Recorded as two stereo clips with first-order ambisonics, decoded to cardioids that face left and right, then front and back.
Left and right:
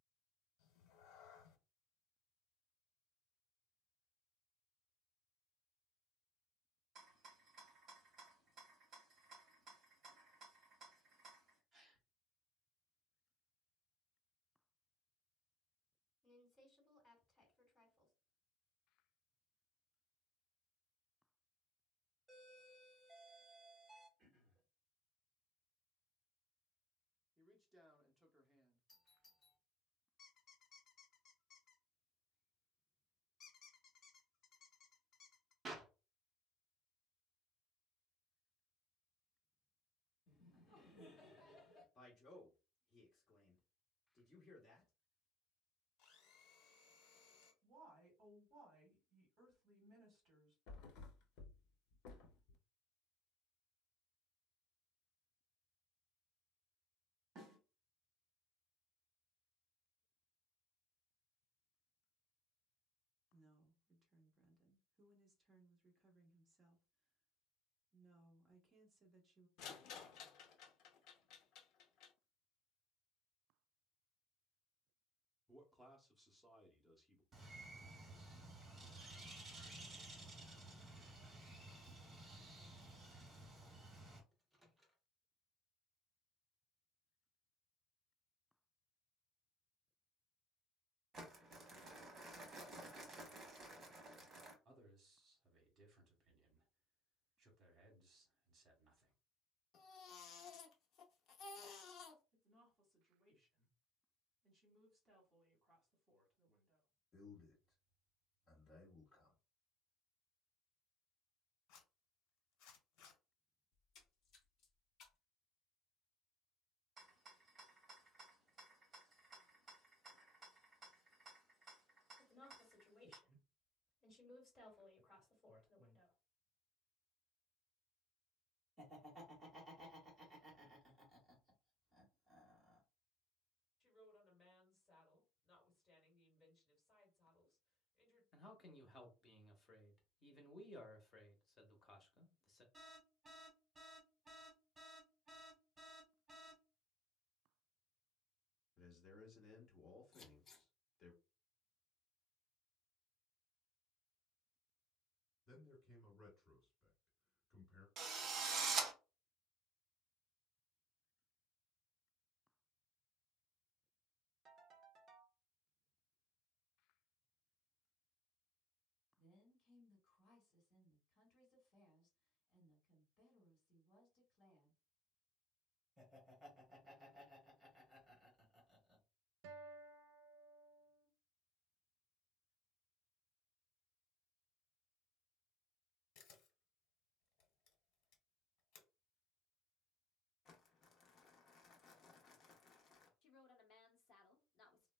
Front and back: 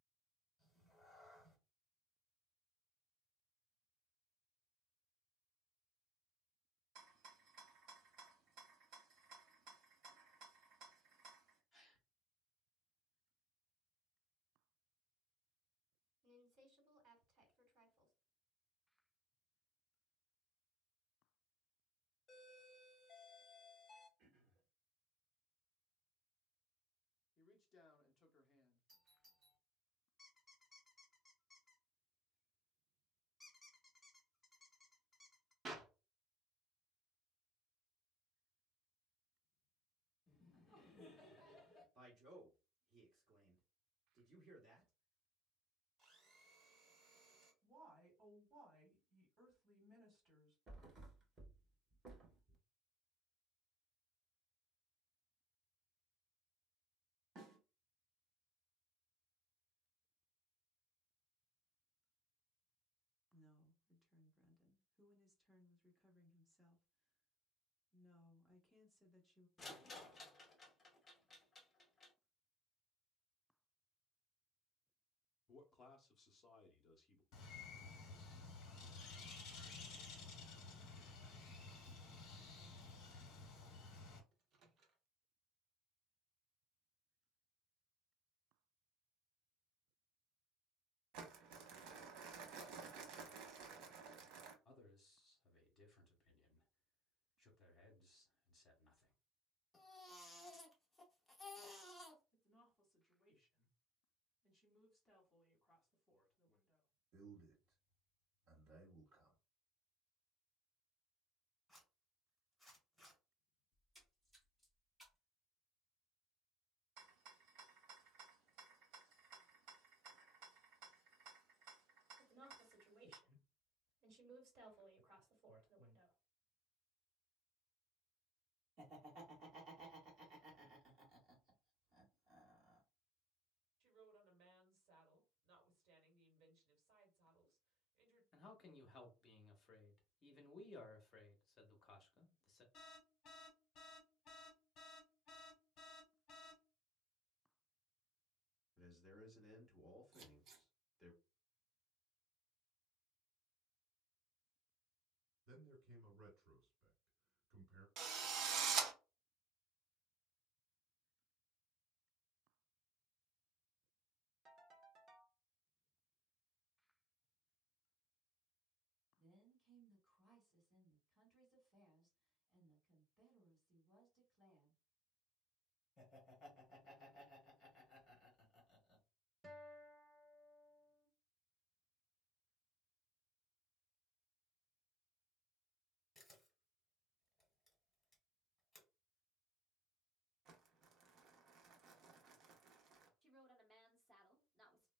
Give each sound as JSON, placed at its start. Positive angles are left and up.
{"t": 0.6, "sound": "a cat meowing", "azimuth_deg": 85, "distance_m": 1.1}
{"t": 7.0, "sound": "a rattle", "azimuth_deg": -145, "distance_m": 1.1}
{"t": 11.7, "sound": "a gasp", "azimuth_deg": -75, "distance_m": 0.9}
{"t": 16.2, "sound": "a woman speaking", "azimuth_deg": 160, "distance_m": 1.8}
{"t": 22.3, "sound": "a doorbell", "azimuth_deg": -20, "distance_m": 1.4}
{"t": 24.2, "sound": "throat clearing", "azimuth_deg": -145, "distance_m": 1.1}
{"t": 27.4, "sound": "a man speaking", "azimuth_deg": -20, "distance_m": 0.7}
{"t": 28.9, "sound": "a doorbell", "azimuth_deg": 175, "distance_m": 2.0}
{"t": 30.2, "sound": "a squeak", "azimuth_deg": 75, "distance_m": 0.6}
{"t": 35.6, "sound": "a clap", "azimuth_deg": -130, "distance_m": 0.6}
{"t": 40.3, "sound": "laughter", "azimuth_deg": 50, "distance_m": 0.9}
{"t": 42.0, "sound": "a man speaking", "azimuth_deg": 155, "distance_m": 1.3}
{"t": 46.0, "sound": "a blender", "azimuth_deg": 115, "distance_m": 1.0}
{"t": 47.6, "sound": "a woman speaking", "azimuth_deg": -135, "distance_m": 1.5}
{"t": 50.7, "sound": "a thud", "azimuth_deg": 110, "distance_m": 1.0}
{"t": 57.4, "sound": "a snare drum", "azimuth_deg": -135, "distance_m": 1.5}
{"t": 63.3, "sound": "a woman speaking", "azimuth_deg": -100, "distance_m": 0.7}
{"t": 69.6, "sound": "a rattle", "azimuth_deg": 70, "distance_m": 0.6}
{"t": 75.5, "sound": "a man speaking", "azimuth_deg": -5, "distance_m": 0.7}
{"t": 77.3, "sound": "a bird", "azimuth_deg": -25, "distance_m": 0.9}
{"t": 84.3, "sound": "a microwave", "azimuth_deg": -170, "distance_m": 0.7}
{"t": 91.1, "sound": "crumpling", "azimuth_deg": -155, "distance_m": 0.7}
{"t": 94.7, "sound": "a man speaking", "azimuth_deg": -55, "distance_m": 0.9}
{"t": 99.7, "sound": "a baby crying", "azimuth_deg": 80, "distance_m": 0.7}
{"t": 102.3, "sound": "a woman speaking", "azimuth_deg": -80, "distance_m": 1.2}
{"t": 107.1, "sound": "a man speaking", "azimuth_deg": 155, "distance_m": 1.0}
{"t": 111.7, "sound": "a zipper", "azimuth_deg": 90, "distance_m": 1.2}
{"t": 113.7, "sound": "a splash", "azimuth_deg": 95, "distance_m": 1.0}
{"t": 117.0, "sound": "a rattle", "azimuth_deg": -160, "distance_m": 1.1}
{"t": 122.2, "sound": "a woman speaking", "azimuth_deg": 160, "distance_m": 1.5}
{"t": 128.8, "sound": "laughter", "azimuth_deg": -170, "distance_m": 1.3}
{"t": 133.8, "sound": "a woman speaking", "azimuth_deg": 160, "distance_m": 1.4}
{"t": 138.3, "sound": "a man speaking", "azimuth_deg": 30, "distance_m": 0.7}
{"t": 142.7, "sound": "an alarm", "azimuth_deg": -25, "distance_m": 1.0}
{"t": 148.8, "sound": "a man speaking", "azimuth_deg": 95, "distance_m": 1.0}
{"t": 150.1, "sound": "scissors", "azimuth_deg": 155, "distance_m": 0.7}
{"t": 155.5, "sound": "a man speaking", "azimuth_deg": 160, "distance_m": 1.9}
{"t": 158.0, "sound": "a drill", "azimuth_deg": -140, "distance_m": 0.5}
{"t": 164.4, "sound": "a ringtone", "azimuth_deg": -135, "distance_m": 0.8}
{"t": 169.2, "sound": "a woman speaking", "azimuth_deg": 105, "distance_m": 1.6}
{"t": 176.0, "sound": "laughter", "azimuth_deg": -30, "distance_m": 1.3}
{"t": 179.4, "sound": "a guitar", "azimuth_deg": -100, "distance_m": 0.6}
{"t": 186.2, "sound": "a camera shutter", "azimuth_deg": 85, "distance_m": 1.2}
{"t": 190.4, "sound": "crumpling", "azimuth_deg": 145, "distance_m": 0.6}
{"t": 193.2, "sound": "a woman speaking", "azimuth_deg": 105, "distance_m": 1.0}